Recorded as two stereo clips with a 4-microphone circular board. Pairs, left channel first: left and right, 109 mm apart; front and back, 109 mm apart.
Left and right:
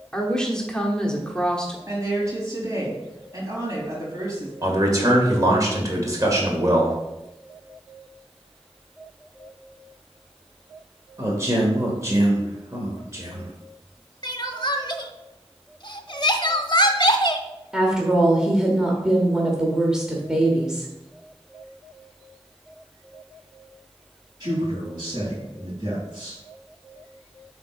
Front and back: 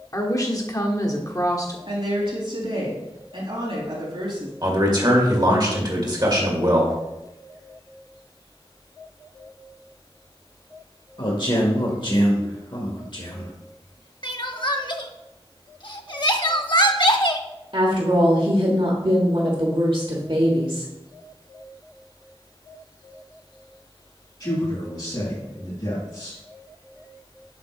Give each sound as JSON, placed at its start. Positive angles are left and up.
{"t": 0.1, "sound": "a woman speaking", "azimuth_deg": 15, "distance_m": 1.2}
{"t": 1.9, "sound": "a woman speaking", "azimuth_deg": -150, "distance_m": 3.5}
{"t": 4.6, "sound": "a man speaking", "azimuth_deg": -140, "distance_m": 2.0}
{"t": 11.2, "sound": "a man speaking", "azimuth_deg": -30, "distance_m": 1.4}
{"t": 14.2, "sound": "crying", "azimuth_deg": 45, "distance_m": 0.6}
{"t": 17.7, "sound": "a woman speaking", "azimuth_deg": -175, "distance_m": 1.2}
{"t": 24.4, "sound": "a man speaking", "azimuth_deg": -40, "distance_m": 3.0}